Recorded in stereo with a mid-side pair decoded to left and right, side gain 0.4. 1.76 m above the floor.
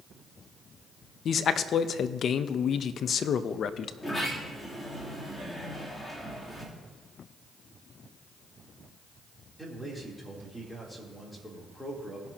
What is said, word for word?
These exploits had gained Luigi considerable reputation. Tim Lacey told me he got some ones from a pro grub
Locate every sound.
1.2 s a man speaking: 60° left, 0.7 m
4.0 s a sliding door: 5° left, 3 m
9.6 s a man speaking: straight ahead, 3.5 m